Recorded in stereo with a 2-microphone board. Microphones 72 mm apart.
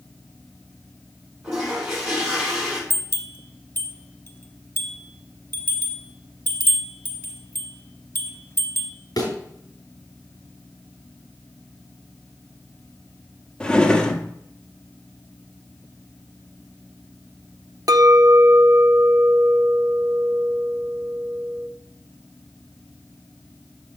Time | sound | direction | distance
1.4 | a toilet flushing | 10° right (ahead or behind) | 5 m
2.9 | a bell | 40° left (ahead or behind) | 1.3 m
9.2 | a thud | 75° left (ahead or behind) | 4 m
13.6 | a drawer | 15° left (ahead or behind) | 1.0 m
17.9 | a clink | 65° right (ahead or behind) | 0.6 m